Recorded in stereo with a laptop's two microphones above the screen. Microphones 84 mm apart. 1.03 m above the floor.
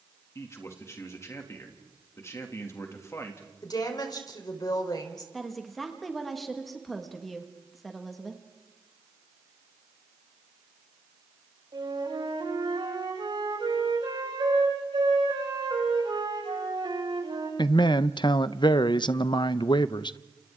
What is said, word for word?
Each was to choose a champion. The champions were to fight. The damage to the buildings. That is exactly what I should have supposed of you, said Elizabeth. In man, talent varies and the mind wavers.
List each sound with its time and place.
0.3 s a man speaking: 35° left (ahead or behind), 2 m
3.6 s a woman speaking: 50° left (ahead or behind), 3.5 m
5.3 s a woman speaking: centre (ahead or behind), 1.5 m
11.7 s a flute: 75° right (ahead or behind), 8 m
17.6 s a man speaking: 65° left (ahead or behind), 0.6 m